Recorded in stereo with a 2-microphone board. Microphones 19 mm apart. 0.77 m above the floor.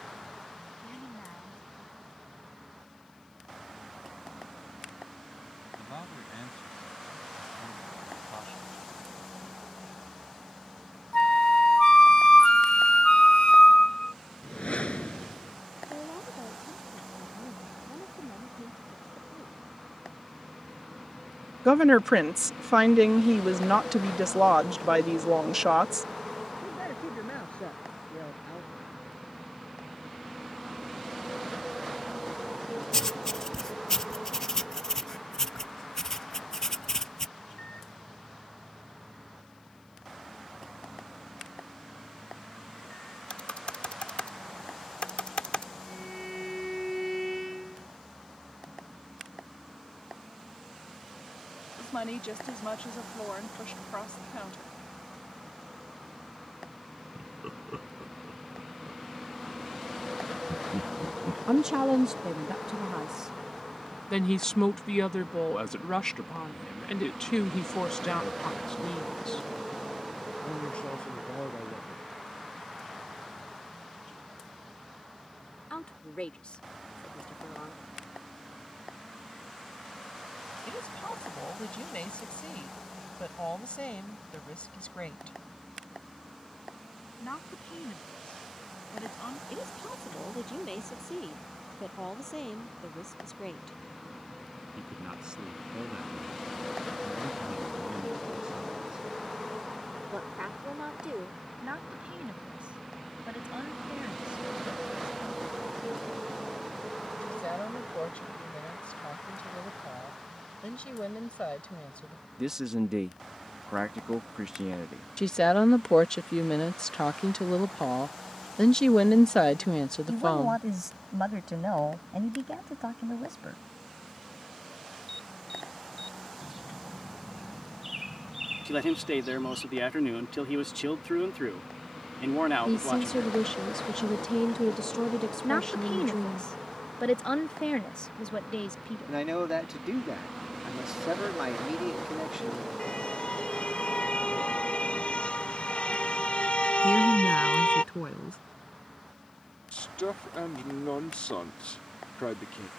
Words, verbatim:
About her answers, caution. Governor Prince, finding he was not to be dislodged by these long shots, "You better keep your mouth shut," yelled money just as much as a floor and pushed across the counter. Unchallenged, they went up to the house. Then he smote the other bull as it rushed upon him, and it too he forced down upon its knees. Turn yourself in the guard, I reckon. Outrageous, said Mister Furlong. It is possible that you may succeed, but all the same, the risk is great. Not the pain of it, but it's on. It is possible that you may succeed, but all the same, the risk is great. He could not sleep all that night. What craft will not do, not the pain of this, but its unfairness. He sat on the porch a few minutes, talking to Little Paul. Then she went inside to answer them. This is indeed practical Christianity. She sat on the porch a few minutes, talking to Little Paul. Then she went inside to answer the phone. He wouldn't want his mother to know, and he began to talk in a whisper. She let him stay there most of the afternoon till he was chilled through and through and worn out. These censored wishes, which he retained to a distorted expression in dreams, but its unfairness was what dazed Peter. And I know that to do that, I must sever my immediate connection with it. Hear him now as he toils. Stuff and nonsense, cried the king.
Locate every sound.
0.8 s a woman speaking: 50° left (ahead or behind)
5.8 s a man speaking: 55° left (ahead or behind)
11.1 s a flute: 50° left (ahead or behind)
14.4 s a whoosh: 80° left
15.8 s a woman speaking: 10° left (ahead or behind)
21.6 s a woman speaking: 25° right (ahead or behind)
26.6 s a man speaking: 70° left (ahead or behind)
32.9 s writing: 30° left (ahead or behind)
37.4 s a microwave: 60° left (ahead or behind)
43.3 s typing on a keyboard: 60° left (ahead or behind)
45.9 s a violin: 5° right (ahead or behind)
51.8 s a woman speaking: 65° left (ahead or behind)
57.1 s laughter: 25° right (ahead or behind)
61.5 s a woman speaking: 30° right (ahead or behind)
64.1 s a woman speaking: 25° left (ahead or behind)
70.4 s a man speaking: 65° left (ahead or behind)
75.7 s a woman speaking: 50° left (ahead or behind)
80.6 s a woman speaking: 70° left (ahead or behind)
87.2 s a woman speaking: 80° left
89.5 s a woman speaking: 15° left (ahead or behind)
94.8 s a man speaking: 45° right (ahead or behind)
100.1 s a woman speaking: 45° right (ahead or behind)
101.6 s a woman speaking: 65° right (ahead or behind)
107.2 s a woman speaking: 80° left
112.4 s a man speaking: 30° right (ahead or behind)
115.2 s a woman speaking: 30° left (ahead or behind)
120.1 s a woman speaking: 25° right (ahead or behind)
125.1 s an alarm: 15° left (ahead or behind)
126.4 s a bird: 15° right (ahead or behind)
128.7 s a man speaking: 20° left (ahead or behind)
132.7 s a woman speaking: 30° left (ahead or behind)
135.4 s a woman speaking: 50° left (ahead or behind)
139.1 s a man speaking: 35° right (ahead or behind)
142.8 s a car horn: 75° left (ahead or behind)
146.8 s a woman speaking: 55° left (ahead or behind)
149.7 s a man speaking: 65° left (ahead or behind)